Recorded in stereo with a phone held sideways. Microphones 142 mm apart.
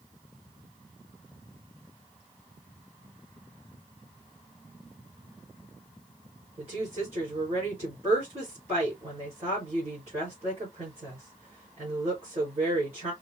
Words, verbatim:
The two sisters were ready to burst with spite when they saw Beauty dressed like a princess and look so very charming.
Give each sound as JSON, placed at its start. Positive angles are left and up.
{"t": 6.6, "sound": "a woman speaking", "side_deg": -45, "distance_m": 3.0}